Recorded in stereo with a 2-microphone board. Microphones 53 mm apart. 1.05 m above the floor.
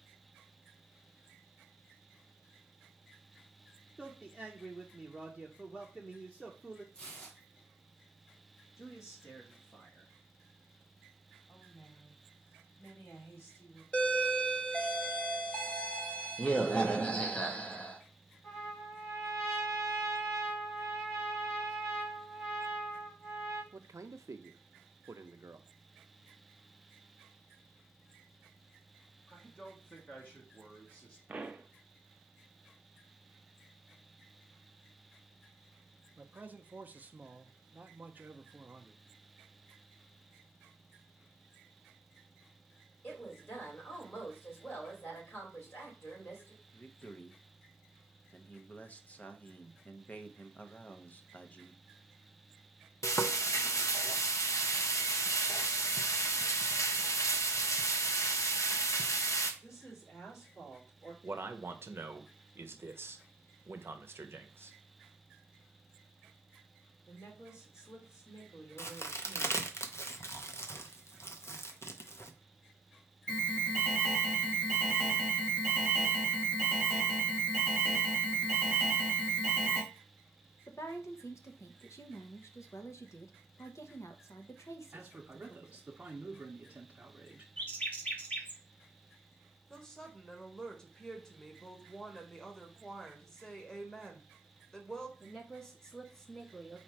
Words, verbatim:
Don't be angry with me, Radia, for welcoming you so foolish. Julia stared at the fire. Oh, Many. Many a hasty look. You haven't made that. What kind of figure? Put in the girl. I don't think I should worry, sister. My present force is small, not much over four hundred. It was done almost as well as that accomplished actor, Mister Victory. And he blessed Sahim and bade him arouse Aji. This is asphalt. Or what I want to know is this, went on Mister Jenks. The necklace slipped snakily over his chin. The Barrington seems to think that you managed as well as you did by getting outside the traces. As for Pyrethos, the prime mover in the attempt to outrage. Though sudden and alert appeared to me both one and the other choir to say amen. That well... The necklace slipped snakily over...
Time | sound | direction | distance
4.0 | a man speaking | 5° left (ahead or behind) | 0.7 m
6.9 | tearing paper | 20° left (ahead or behind) | 2.5 m
8.8 | a man speaking | 65° left (ahead or behind) | 1.4 m
11.5 | a woman speaking | 40° left (ahead or behind) | 3 m
13.9 | a doorbell | 20° left (ahead or behind) | 0.7 m
18.4 | a trumpet | 25° left (ahead or behind) | 2 m
23.7 | a man speaking | 75° right (ahead or behind) | 0.5 m
29.3 | a man speaking | 25° left (ahead or behind) | 1.0 m
31.3 | a pop | 25° right (ahead or behind) | 0.5 m
36.2 | a man speaking | 30° right (ahead or behind) | 0.5 m
43.0 | a woman speaking | 40° left (ahead or behind) | 2.5 m
46.7 | a man speaking | 30° left (ahead or behind) | 0.6 m
53.0 | frying | 75° left (ahead or behind) | 0.6 m
59.6 | a woman speaking | 55° left (ahead or behind) | 2.5 m
61.2 | a man speaking | 50° right (ahead or behind) | 0.6 m
67.1 | a woman speaking | 70° left (ahead or behind) | 1.8 m
68.8 | a crack | 55° left (ahead or behind) | 0.5 m
73.3 | an alarm | 10° left (ahead or behind) | 1.5 m
80.7 | a woman speaking | 65° left (ahead or behind) | 0.7 m
84.9 | a man speaking | 25° right (ahead or behind) | 0.8 m
87.6 | a bird | 25° left (ahead or behind) | 1.0 m
89.7 | a woman speaking | 10° left (ahead or behind) | 1.0 m
95.2 | a woman speaking | 15° left (ahead or behind) | 1.7 m